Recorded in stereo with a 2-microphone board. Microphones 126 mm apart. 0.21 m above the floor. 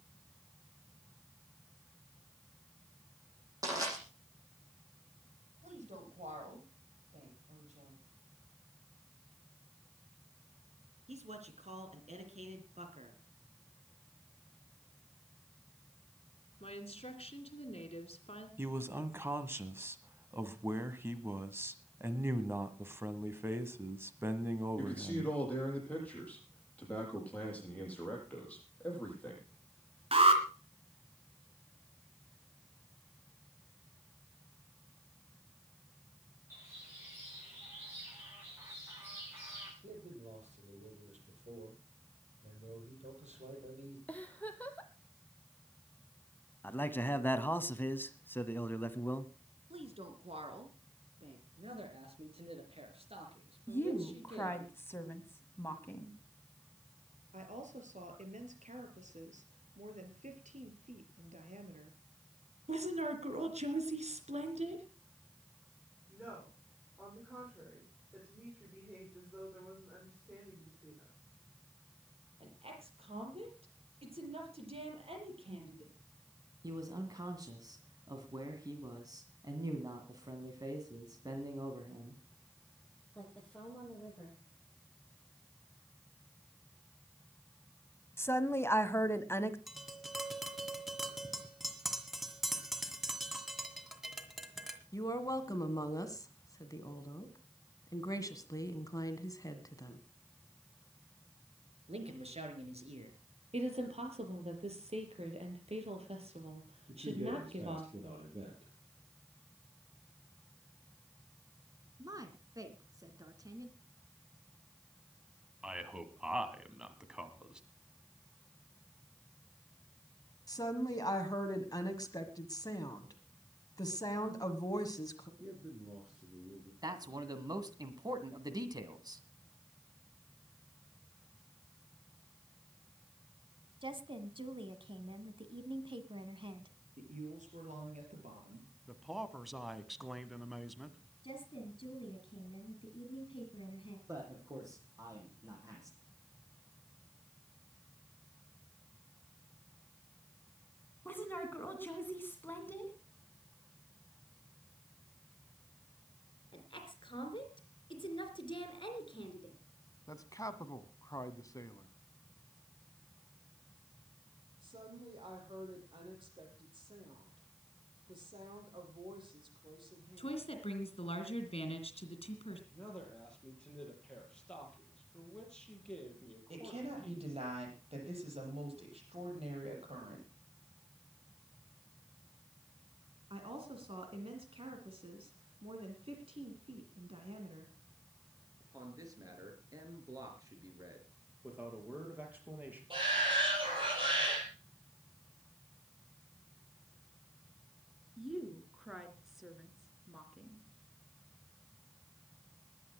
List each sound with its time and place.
3.6 s crushing: 25° right (ahead or behind), 10 m
5.6 s a woman speaking: 65° right (ahead or behind), 7.5 m
11.1 s a man speaking: 60° right (ahead or behind), 3.5 m
16.6 s a woman speaking: 50° left (ahead or behind), 2.5 m
18.6 s a man speaking: 20° right (ahead or behind), 1.5 m
24.8 s a man speaking: 10° left (ahead or behind), 7 m
30.1 s an alarm: 50° right (ahead or behind), 2.5 m
36.5 s a bird: 20° right (ahead or behind), 6.5 m
39.8 s a man speaking: 65° right (ahead or behind), 7.5 m
44.1 s a giggle: 10° left (ahead or behind), 1.4 m
46.6 s a man speaking: 15° left (ahead or behind), 1.1 m
49.7 s a woman speaking: 50° right (ahead or behind), 2.5 m
51.6 s a man speaking: 50° right (ahead or behind), 4 m
53.7 s a woman speaking: 20° left (ahead or behind), 1.6 m
57.3 s a woman speaking: 70° right (ahead or behind), 3.5 m
62.7 s a woman speaking: 60° right (ahead or behind), 3.5 m
66.1 s a woman speaking: 10° right (ahead or behind), 9 m
72.4 s a woman speaking: 50° right (ahead or behind), 6.5 m
76.6 s a man speaking: 30° right (ahead or behind), 2 m
83.2 s a woman speaking: 5° left (ahead or behind), 8 m
88.2 s a woman speaking: 20° left (ahead or behind), 1.0 m
89.7 s tapping: centre (ahead or behind), 2 m
94.9 s a woman speaking: 30° left (ahead or behind), 1.9 m
101.9 s a man speaking: 55° right (ahead or behind), 4 m
103.5 s a woman speaking: 55° right (ahead or behind), 4 m
106.9 s a man speaking: 45° right (ahead or behind), 4 m
112.0 s a woman speaking: 25° right (ahead or behind), 2 m
115.6 s a man speaking: 5° right (ahead or behind), 1.8 m
120.5 s a woman speaking: 30° left (ahead or behind), 1.4 m
125.4 s a man speaking: 5° right (ahead or behind), 3 m
126.8 s a man speaking: 30° right (ahead or behind), 2.0 m
133.8 s a woman speaking: 40° right (ahead or behind), 1.5 m
137.0 s a woman speaking: 70° right (ahead or behind), 4 m
138.9 s a man speaking: centre (ahead or behind), 1.1 m
141.2 s a woman speaking: 40° left (ahead or behind), 4 m
144.1 s a man speaking: 25° right (ahead or behind), 6.5 m
151.1 s a woman speaking: 15° left (ahead or behind), 2.5 m
156.5 s a woman speaking: 40° left (ahead or behind), 3 m
160.1 s a man speaking: 30° left (ahead or behind), 1.3 m
164.6 s a woman speaking: 40° right (ahead or behind), 6 m
170.2 s a woman speaking: 50° left (ahead or behind), 3 m
172.7 s a man speaking: 5° left (ahead or behind), 5.5 m
176.5 s a woman speaking: 55° right (ahead or behind), 6.5 m
183.3 s a woman speaking: 45° right (ahead or behind), 2.5 m
188.6 s a man speaking: 25° right (ahead or behind), 4 m
191.4 s a man speaking: 15° right (ahead or behind), 4.5 m
192.9 s a shout: 40° right (ahead or behind), 5.5 m
198.2 s a woman speaking: 5° right (ahead or behind), 3 m